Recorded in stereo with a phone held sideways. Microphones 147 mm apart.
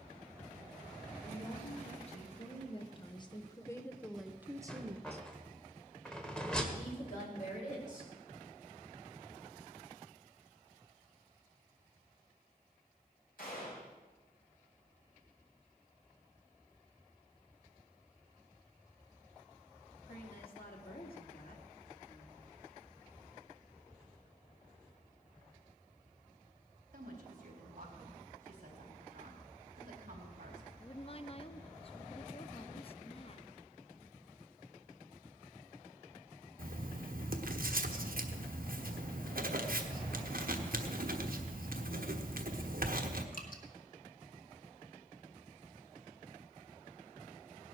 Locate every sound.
1.2 s a woman speaking: 50° left (ahead or behind), 3 m; by 5.3 s 50° right (ahead or behind), 1.1 m
4.7 s a rattle: 5° left (ahead or behind), 1.8 m
6.7 s a woman speaking: 55° left (ahead or behind), 6 m
13.4 s a gunshot: 70° left (ahead or behind), 7.5 m
20.1 s a woman speaking: 70° left (ahead or behind), 3 m
26.9 s a woman speaking: 65° right (ahead or behind), 3.5 m
30.8 s a woman speaking: 40° left (ahead or behind), 0.7 m
36.6 s writing: 75° right (ahead or behind), 1.2 m
43.3 s dripping: 70° left (ahead or behind), 1.6 m